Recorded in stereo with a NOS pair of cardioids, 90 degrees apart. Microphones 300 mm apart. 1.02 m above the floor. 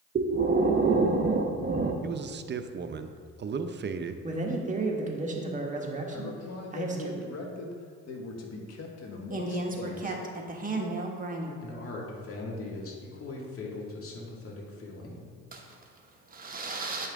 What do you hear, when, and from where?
0.1 s breathing: 35° right, 0.8 m
2.0 s a man speaking: 35° right, 0.6 m
4.2 s a man speaking: 25° right, 1.5 m
6.1 s a man speaking: 60° left, 1.6 m
9.3 s a woman speaking: 30° right, 1.5 m
11.6 s a man speaking: 50° left, 2 m
15.5 s crumpling: 30° right, 1.0 m